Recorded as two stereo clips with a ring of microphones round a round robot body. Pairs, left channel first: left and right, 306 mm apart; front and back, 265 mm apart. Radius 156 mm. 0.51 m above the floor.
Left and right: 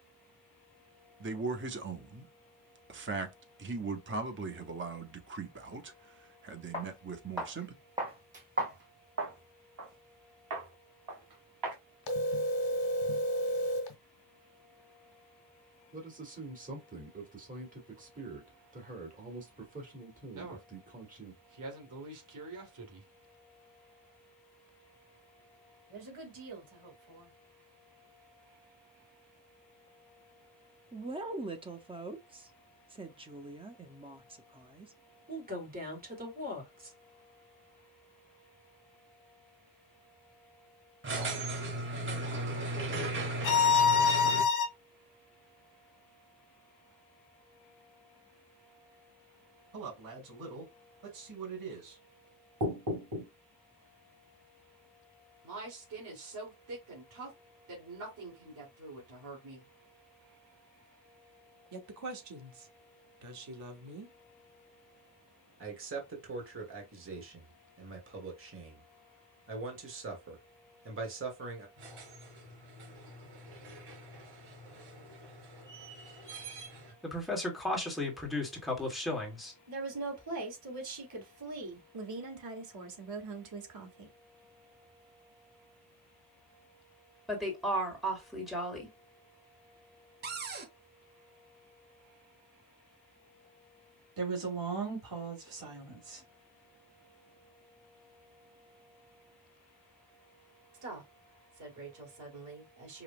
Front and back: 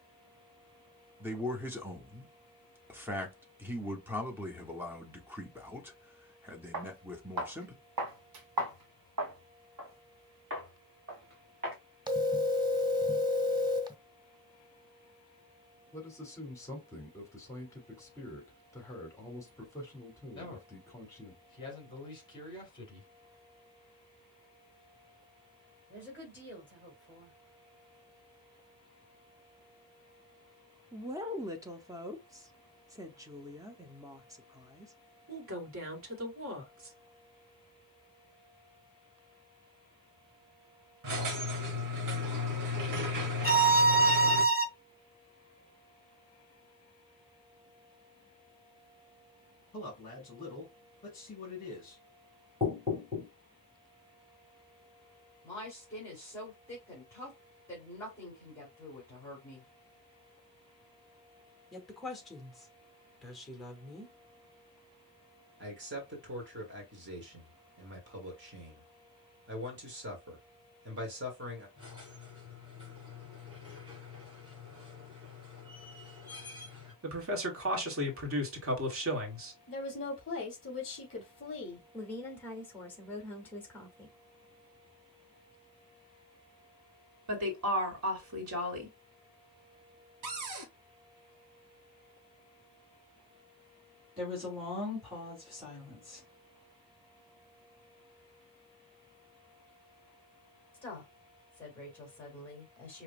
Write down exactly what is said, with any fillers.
They were his own, a fact he would probably have allowed to creep out had they met with more sympathy. Let us assume something of the scientific spirit, the hard, almost professional tone no, of the conscient. He hasn't the least curiosity. There's a good deal to hope for. Well, little folks, said Julia in mock surprise, we'll go down to the works. Pull up, lads, a little. Let's see what it is. My skin is so thick and tough that nothing can get through it to hurt me. Yet the questions. Does she love me? I accept the torture of accusation and my public shame. I want to suffer, and by suffering... The professor cautiously produced a couple of shillings. There was no place to which she could flee. Levine untied his horse and rode home to his coffee. But they are awfully jolly. There was a long pause of silence. Stop, said Rachel suddenly, as she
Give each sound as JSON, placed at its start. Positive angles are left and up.
{"t": 1.2, "sound": "a man speaking", "azimuth_deg": -105, "distance_m": 0.8}
{"t": 6.7, "sound": "footsteps", "azimuth_deg": 160, "distance_m": 1.3}
{"t": 12.1, "sound": "a phone ringing", "azimuth_deg": 105, "distance_m": 1.4}
{"t": 15.9, "sound": "a man speaking", "azimuth_deg": -65, "distance_m": 1.4}
{"t": 20.3, "sound": "a man speaking", "azimuth_deg": -75, "distance_m": 2.0}
{"t": 25.9, "sound": "a woman speaking", "azimuth_deg": -95, "distance_m": 3.0}
{"t": 30.9, "sound": "a woman speaking", "azimuth_deg": -125, "distance_m": 0.7}
{"t": 35.3, "sound": "a woman speaking", "azimuth_deg": -150, "distance_m": 1.9}
{"t": 41.0, "sound": "a squeak", "azimuth_deg": -145, "distance_m": 0.9}
{"t": 43.4, "sound": "a violin", "azimuth_deg": 125, "distance_m": 0.9}
{"t": 49.7, "sound": "a man speaking", "azimuth_deg": -65, "distance_m": 2.5}
{"t": 52.6, "sound": "knocking", "azimuth_deg": -110, "distance_m": 2.5}
{"t": 55.4, "sound": "a woman speaking", "azimuth_deg": -80, "distance_m": 2.0}
{"t": 61.7, "sound": "a woman speaking", "azimuth_deg": -90, "distance_m": 1.1}
{"t": 65.6, "sound": "a man speaking", "azimuth_deg": -135, "distance_m": 1.4}
{"t": 71.8, "sound": "a squeak", "azimuth_deg": -105, "distance_m": 2.5}
{"t": 77.0, "sound": "a man speaking", "azimuth_deg": 180, "distance_m": 1.5}
{"t": 79.7, "sound": "a woman speaking", "azimuth_deg": -55, "distance_m": 3.0}
{"t": 81.9, "sound": "a woman speaking", "azimuth_deg": -85, "distance_m": 1.4}
{"t": 87.3, "sound": "a woman speaking", "azimuth_deg": 180, "distance_m": 2.0}
{"t": 90.2, "sound": "a cupboard door", "azimuth_deg": -150, "distance_m": 0.9}
{"t": 94.2, "sound": "a woman speaking", "azimuth_deg": -110, "distance_m": 2.5}
{"t": 100.7, "sound": "a woman speaking", "azimuth_deg": -85, "distance_m": 2.0}